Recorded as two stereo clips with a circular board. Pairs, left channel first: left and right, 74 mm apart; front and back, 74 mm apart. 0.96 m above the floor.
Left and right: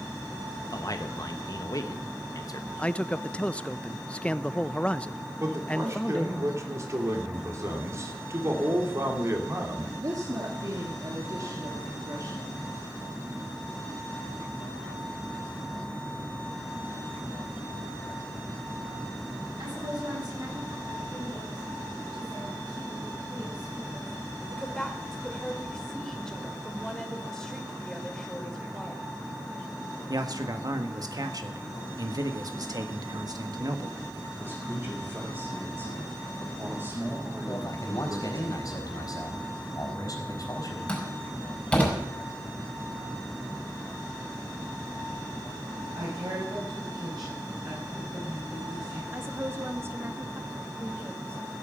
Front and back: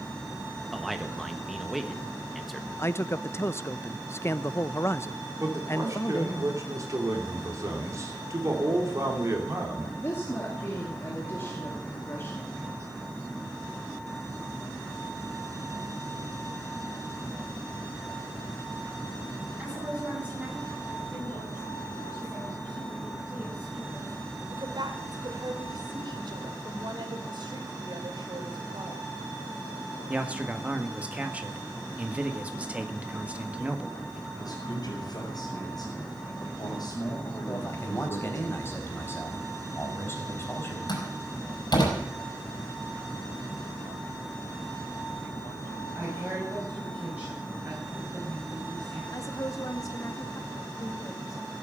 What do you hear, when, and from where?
0.7 s a man speaking: 90° left, 1.2 m
2.8 s a man speaking: 25° left, 0.6 m
5.4 s a man speaking: 135° right, 3 m
10.0 s a woman speaking: 55° right, 2.5 m
19.6 s a woman speaking: 105° right, 8.5 m
24.5 s a woman speaking: 175° left, 3 m
30.1 s a man speaking: 110° right, 1.5 m
34.4 s a man speaking: 30° right, 4.5 m
37.5 s a man speaking: 55° left, 4 m
40.9 s a door slam: 15° left, 6 m
46.0 s a woman speaking: 115° right, 5 m
49.1 s a woman speaking: 35° right, 1.8 m